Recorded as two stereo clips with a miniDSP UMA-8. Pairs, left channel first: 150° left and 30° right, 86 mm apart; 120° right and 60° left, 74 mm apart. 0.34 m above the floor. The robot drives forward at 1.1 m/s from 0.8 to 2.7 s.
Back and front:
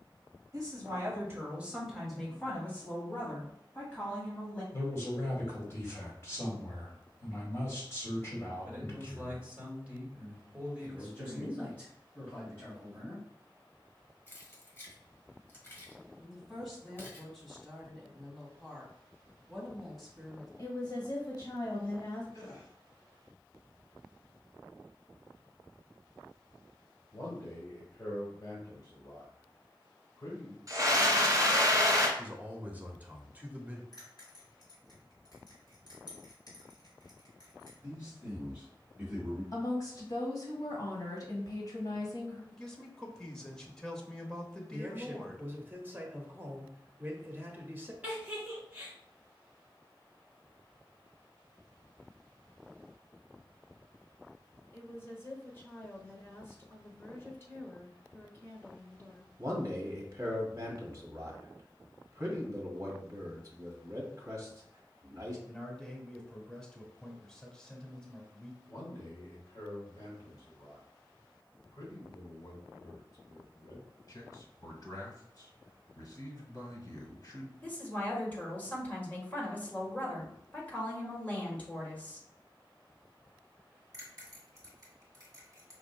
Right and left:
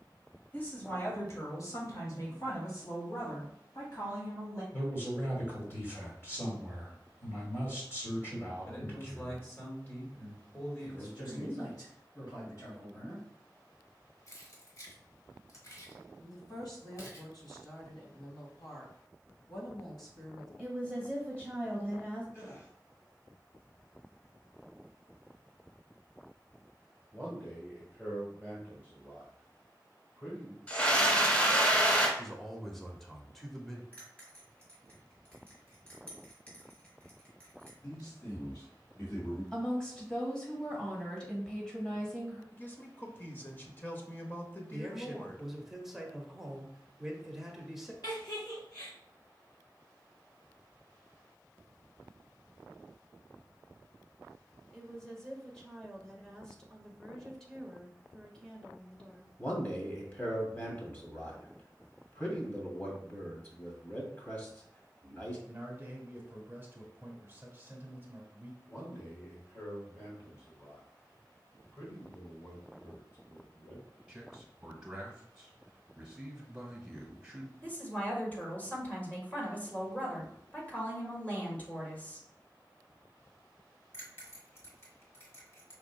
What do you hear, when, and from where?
0.5 s a woman speaking: 60° right, 1.7 m; by 4.6 s 140° right, 2 m
4.7 s a man speaking: 165° right, 2.0 m
8.7 s a man speaking: 90° right, 1.7 m
10.8 s a man speaking: 150° right, 2 m
14.3 s keys jangling: 150° right, 1.3 m
16.2 s a woman speaking: 120° right, 2 m
20.6 s a woman speaking: 165° left, 1.3 m
22.3 s a gasp: 165° right, 2.0 m
27.1 s a man speaking: 175° left, 1.3 m
30.7 s a scream: 55° right, 1.5 m
32.2 s a man speaking: 40° right, 0.9 m
33.9 s a bell: 170° left, 2.5 m
37.8 s a man speaking: 110° right, 2.5 m
39.5 s a woman speaking: 165° left, 1.5 m
42.5 s a man speaking: 135° right, 0.9 m
44.7 s a man speaking: 20° right, 0.9 m
48.0 s a giggle: 100° right, 1.6 m
54.7 s a woman speaking: 165° left, 1.1 m
59.4 s a man speaking: 70° right, 1.7 m
65.5 s a man speaking: 75° left, 0.9 m
68.7 s a man speaking: 165° right, 2.5 m
74.1 s a man speaking: 150° left, 1.1 m
77.6 s a woman speaking: 165° right, 1.4 m
83.9 s a bell: 75° right, 2.5 m